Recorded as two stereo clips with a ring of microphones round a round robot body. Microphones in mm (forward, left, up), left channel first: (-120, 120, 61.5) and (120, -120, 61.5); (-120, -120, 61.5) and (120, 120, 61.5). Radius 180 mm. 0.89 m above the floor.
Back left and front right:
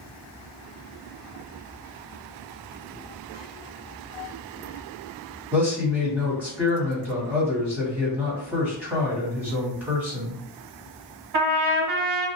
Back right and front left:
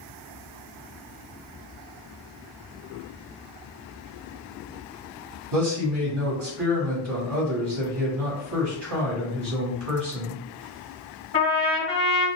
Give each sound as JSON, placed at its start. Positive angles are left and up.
{"t": 5.5, "sound": "a man speaking", "azimuth_deg": 40, "distance_m": 1.5}
{"t": 11.3, "sound": "a trumpet", "azimuth_deg": -60, "distance_m": 1.4}